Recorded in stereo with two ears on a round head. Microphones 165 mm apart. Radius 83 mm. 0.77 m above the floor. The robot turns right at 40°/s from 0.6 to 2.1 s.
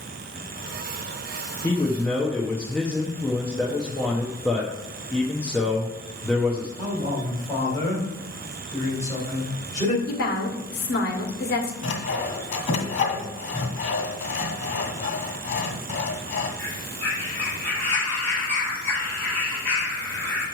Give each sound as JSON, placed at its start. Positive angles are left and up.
{"t": 1.6, "sound": "a man speaking", "side_deg": 20, "distance_m": 0.9}
{"t": 6.8, "sound": "a man speaking", "side_deg": 20, "distance_m": 3.5}
{"t": 10.1, "sound": "a woman speaking", "side_deg": 60, "distance_m": 1.4}
{"t": 11.8, "sound": "sawing", "side_deg": 45, "distance_m": 1.6}
{"t": 16.6, "sound": "a bird", "side_deg": 15, "distance_m": 2.0}